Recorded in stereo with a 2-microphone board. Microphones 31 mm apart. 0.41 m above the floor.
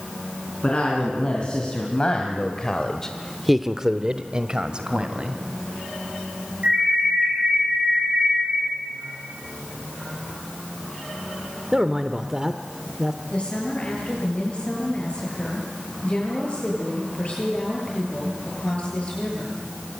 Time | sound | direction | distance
0.6 | a woman speaking | 35° left (ahead or behind) | 4 m
6.6 | an alarm | 50° right (ahead or behind) | 9.5 m
11.7 | a man speaking | 20° right (ahead or behind) | 1.0 m
13.3 | a woman speaking | 40° left (ahead or behind) | 7.5 m